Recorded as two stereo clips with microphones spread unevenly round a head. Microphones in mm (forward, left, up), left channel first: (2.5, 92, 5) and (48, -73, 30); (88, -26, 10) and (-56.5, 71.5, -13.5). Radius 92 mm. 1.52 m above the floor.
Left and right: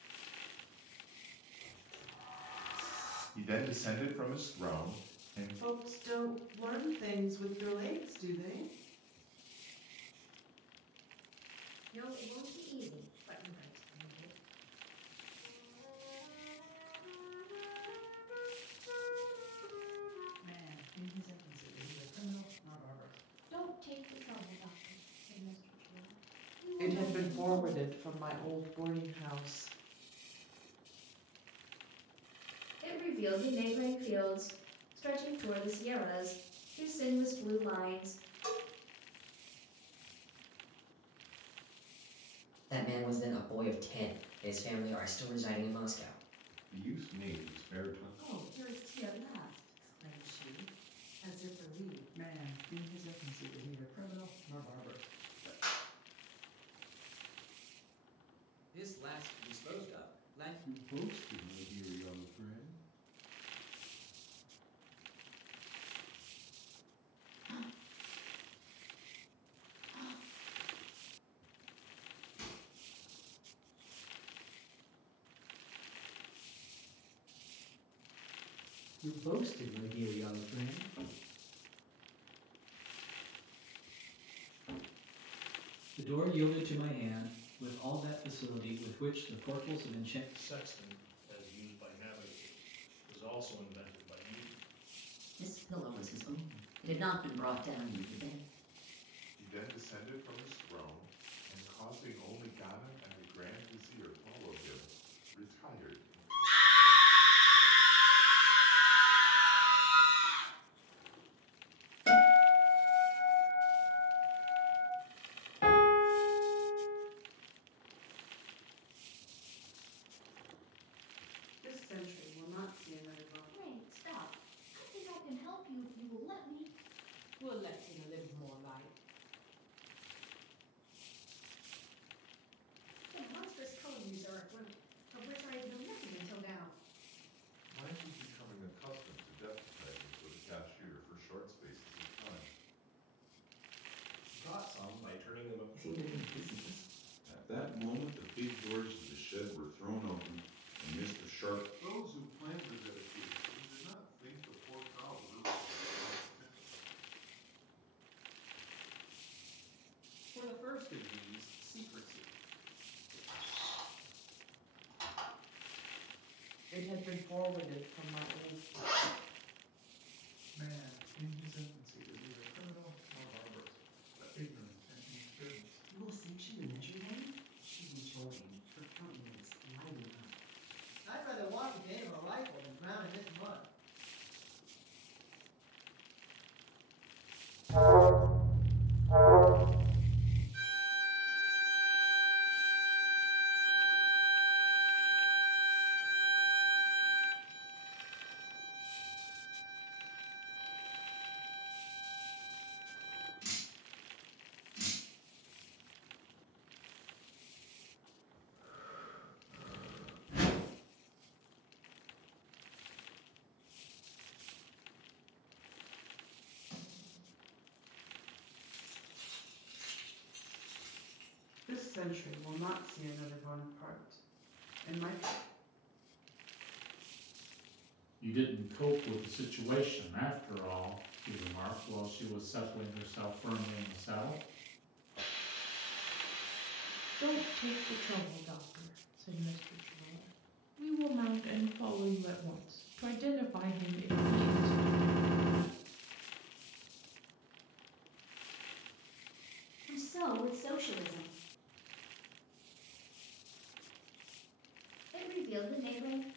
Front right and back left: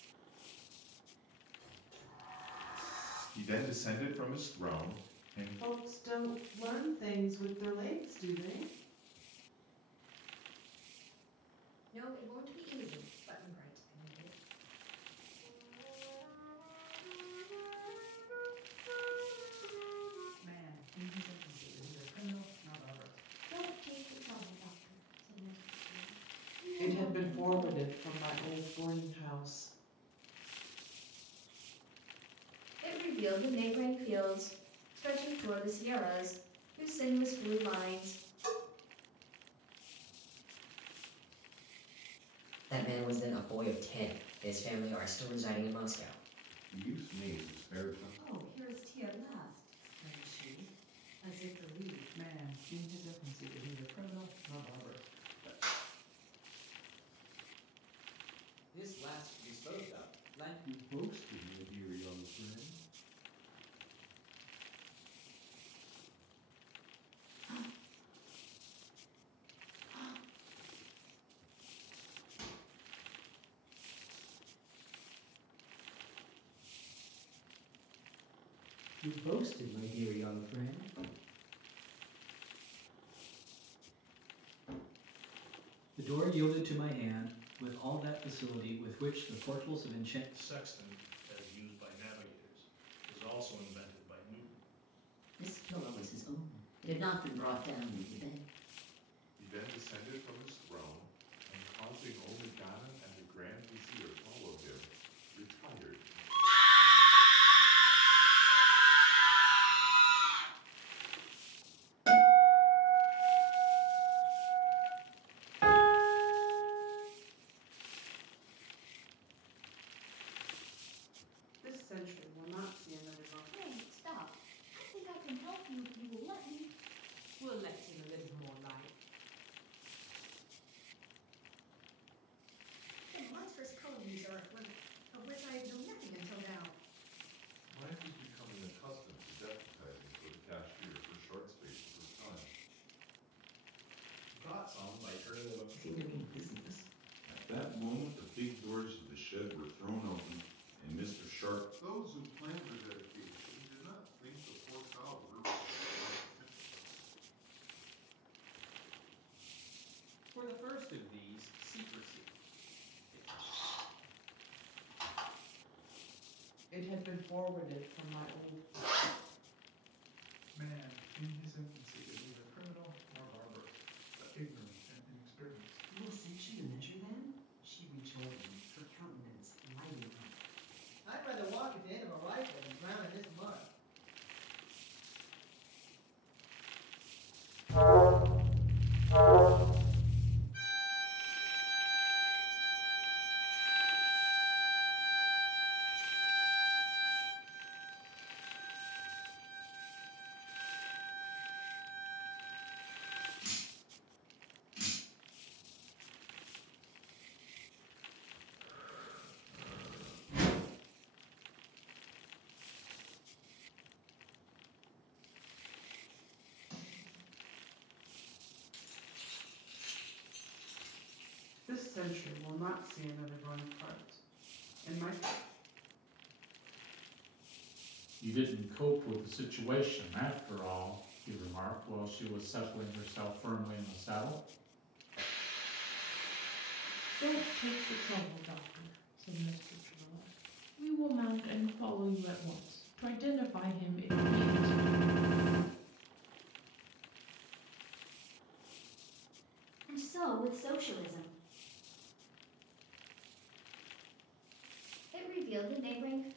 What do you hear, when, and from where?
1.6 s a sliding door: 30° left, 1.2 m
3.4 s a man speaking: 10° left, 0.8 m
5.6 s a woman speaking: 110° right, 0.9 m
11.9 s a woman speaking: 85° left, 1.2 m
15.4 s a flute: 70° left, 0.9 m
20.4 s a man speaking: 110° left, 1.4 m
23.5 s a woman speaking: 100° left, 0.9 m
26.8 s a woman speaking: 5° left, 0.6 m
32.8 s a woman speaking: 150° left, 1.2 m
38.4 s a bell: 100° left, 1.6 m
42.7 s a man speaking: 35° left, 0.8 m
46.7 s a man speaking: 45° right, 0.7 m
48.2 s a woman speaking: 100° left, 1.4 m
52.1 s a man speaking: 65° left, 1.1 m
55.6 s a clap: 115° left, 1.3 m
58.7 s a man speaking: 100° right, 0.5 m
60.6 s a man speaking: 15° left, 0.8 m
67.5 s a gasp: 155° left, 1.5 m
72.4 s a microwave: 70° left, 1.0 m
79.0 s a man speaking: 120° left, 0.8 m
81.0 s a cupboard door: 35° left, 0.8 m
86.0 s a man speaking: 145° left, 1.6 m
90.3 s a man speaking: 170° left, 0.8 m
95.4 s a woman speaking: 75° right, 0.6 m
99.4 s a man speaking: 100° left, 1.0 m
106.3 s a scream: 80° left, 0.7 m
112.1 s a guitar: 105° left, 1.2 m
115.6 s a piano: 145° left, 0.6 m
121.6 s a woman speaking: 105° left, 1.1 m
123.5 s a woman speaking: 75° left, 1.1 m
127.4 s a woman speaking: 170° left, 0.5 m
133.1 s a man speaking: 150° left, 0.7 m
137.7 s a man speaking: 135° left, 1.1 m
144.3 s a man speaking: 90° left, 1.2 m
145.7 s a woman speaking: 10° left, 0.7 m
147.3 s a man speaking: 175° left, 0.7 m
151.8 s a man speaking: 130° left, 0.9 m
155.4 s a crack: 80° right, 0.8 m
160.3 s a man speaking: straight behind, 0.5 m
163.3 s a squeak: 120° right, 1.3 m
166.7 s a woman speaking: 15° left, 0.7 m
168.7 s a zipper: 155° left, 1.0 m
170.5 s a man speaking: 135° left, 1.4 m
175.9 s a woman speaking: 130° left, 1.0 m
181.1 s a man speaking: 85° left, 1.6 m
187.7 s an alarm: 10° right, 0.9 m
190.5 s a violin: 110° right, 0.7 m
197.4 s a violin: 115° left, 1.1 m
203.4 s dripping: 125° right, 0.9 m
208.3 s breathing: 80° left, 1.2 m
210.3 s a whoosh: 125° left, 1.9 m
216.7 s a snare drum: 95° left, 1.6 m
218.7 s keys jangling: 35° right, 0.6 m
221.7 s a woman speaking: 70° left, 1.0 m
225.2 s dishes clattering: 175° right, 0.8 m
228.2 s a man speaking: 75° left, 1.2 m
235.2 s a hiss: 160° left, 1.4 m
237.2 s a woman speaking: 50° right, 0.6 m
244.1 s a gunshot: 115° right, 1.5 m
249.9 s a woman speaking: 50° left, 0.6 m
255.1 s a woman speaking: 100° left, 0.8 m